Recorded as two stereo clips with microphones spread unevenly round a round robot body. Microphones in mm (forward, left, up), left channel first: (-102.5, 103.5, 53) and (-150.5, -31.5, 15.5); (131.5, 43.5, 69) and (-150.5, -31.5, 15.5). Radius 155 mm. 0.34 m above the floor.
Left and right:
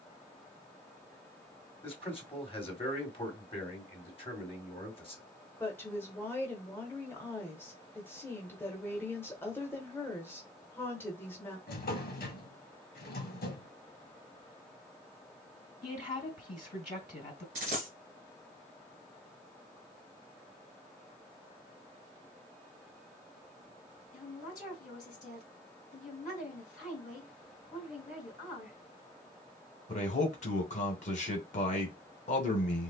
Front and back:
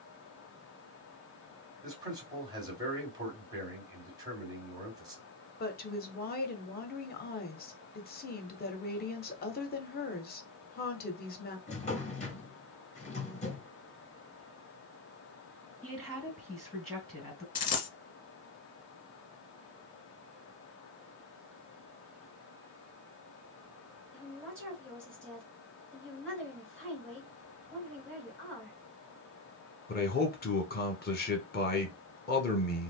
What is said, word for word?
This principle has a very important bearing in determining your emphasis. But to his wide and wandering eyes, it seemed that a radiance other than hers haunted these mountains. He had had a piece rejected at the... Your mother of yours is dead, and your mother in a fine way, wondering where you are. But I hope to accomplish it by other means.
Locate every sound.
1.8 s a man speaking: 125° left, 2.5 m
5.6 s a woman speaking: 20° right, 1.0 m
11.7 s a drawer: 85° left, 1.1 m
15.8 s a woman speaking: 105° left, 2.5 m
17.6 s a dropped coin: 50° right, 1.2 m
24.1 s a woman speaking: 105° left, 2.5 m
29.9 s a man speaking: 65° left, 1.1 m